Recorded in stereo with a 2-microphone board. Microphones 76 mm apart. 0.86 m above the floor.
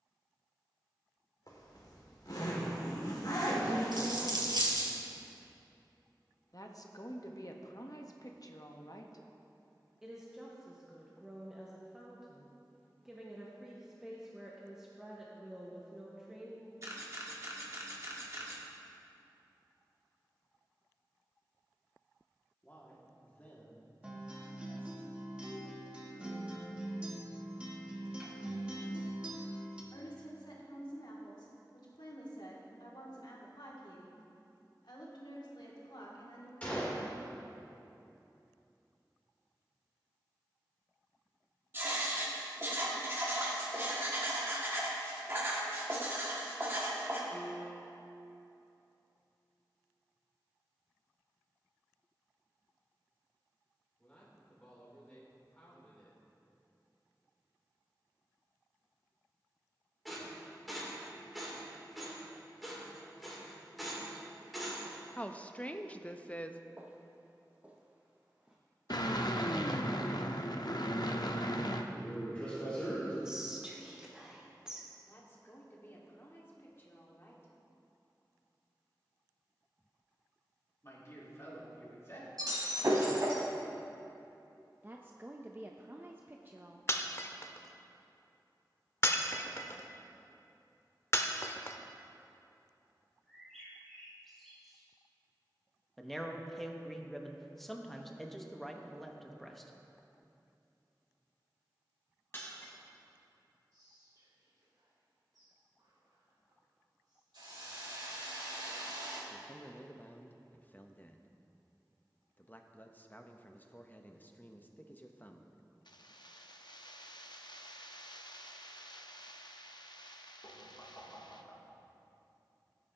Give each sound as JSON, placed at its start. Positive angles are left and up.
{"t": 1.5, "sound": "a zipper", "side_deg": 60, "distance_m": 2.0}
{"t": 3.9, "sound": "a dropped coin", "side_deg": -70, "distance_m": 2.5}
{"t": 6.5, "sound": "a woman speaking", "side_deg": 50, "distance_m": 0.9}
{"t": 10.0, "sound": "a woman speaking", "side_deg": -10, "distance_m": 1.1}
{"t": 16.8, "sound": "a camera shutter", "side_deg": -40, "distance_m": 1.5}
{"t": 22.6, "sound": "a man speaking", "side_deg": 25, "distance_m": 1.8}
{"t": 24.0, "sound": "a guitar", "side_deg": -15, "distance_m": 1.3}
{"t": 29.9, "sound": "a woman speaking", "side_deg": 80, "distance_m": 2.0}
{"t": 36.6, "sound": "a gunshot", "side_deg": 20, "distance_m": 2.5}
{"t": 41.7, "sound": "writing", "side_deg": -30, "distance_m": 1.7}
{"t": 47.3, "sound": "a piano", "side_deg": -5, "distance_m": 1.6}
{"t": 54.0, "sound": "a man speaking", "side_deg": 15, "distance_m": 3.0}
{"t": 60.0, "sound": "a rattle", "side_deg": 0, "distance_m": 2.5}
{"t": 65.2, "sound": "a woman speaking", "side_deg": 20, "distance_m": 0.5}
{"t": 66.8, "sound": "footsteps", "side_deg": -25, "distance_m": 1.1}
{"t": 68.9, "sound": "a drill", "side_deg": 65, "distance_m": 0.6}
{"t": 71.9, "sound": "a man speaking", "side_deg": 15, "distance_m": 2.5}
{"t": 73.2, "sound": "whispering", "side_deg": -10, "distance_m": 2.0}
{"t": 75.1, "sound": "a woman speaking", "side_deg": 30, "distance_m": 1.7}
{"t": 80.8, "sound": "a man speaking", "side_deg": 35, "distance_m": 3.0}
{"t": 82.4, "sound": "breaking glass", "side_deg": -60, "distance_m": 4.0}
{"t": 84.8, "sound": "a woman speaking", "side_deg": -30, "distance_m": 0.5}
{"t": 86.9, "sound": "breaking glass", "side_deg": 35, "distance_m": 0.6}
{"t": 93.3, "sound": "a bird", "side_deg": 0, "distance_m": 4.0}
{"t": 96.0, "sound": "a man speaking", "side_deg": 5, "distance_m": 0.9}
{"t": 102.3, "sound": "breaking glass", "side_deg": 30, "distance_m": 3.0}
{"t": 103.7, "sound": "whispering", "side_deg": -65, "distance_m": 2.5}
{"t": 107.3, "sound": "a hiss", "side_deg": -85, "distance_m": 3.0}
{"t": 109.3, "sound": "a man speaking", "side_deg": 25, "distance_m": 0.7}
{"t": 115.8, "sound": "keys jangling", "side_deg": 75, "distance_m": 0.6}
{"t": 120.4, "sound": "knocking", "side_deg": 30, "distance_m": 2.0}